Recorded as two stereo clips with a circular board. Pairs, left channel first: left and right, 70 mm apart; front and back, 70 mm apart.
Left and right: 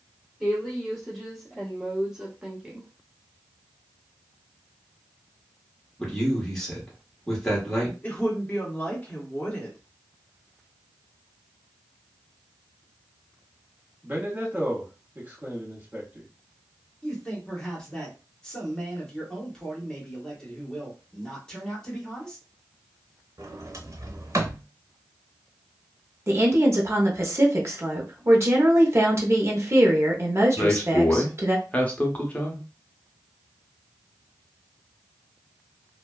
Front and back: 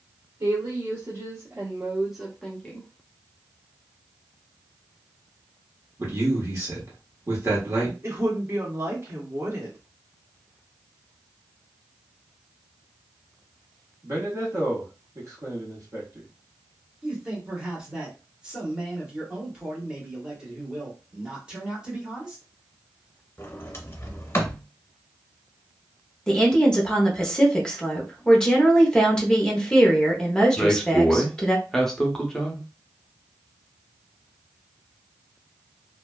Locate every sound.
0.4 s a woman speaking: 175° left, 1.3 m; by 2.9 s 35° right, 0.9 m
6.0 s a man speaking: 170° left, 1.1 m
8.0 s a woman speaking: 145° left, 1.4 m
14.0 s a man speaking: 150° right, 1.1 m
17.0 s a man speaking: 145° left, 1.1 m
23.4 s a sliding door: 50° right, 0.6 m
26.3 s a woman speaking: 75° right, 0.7 m
30.6 s a man speaking: 70° left, 0.6 m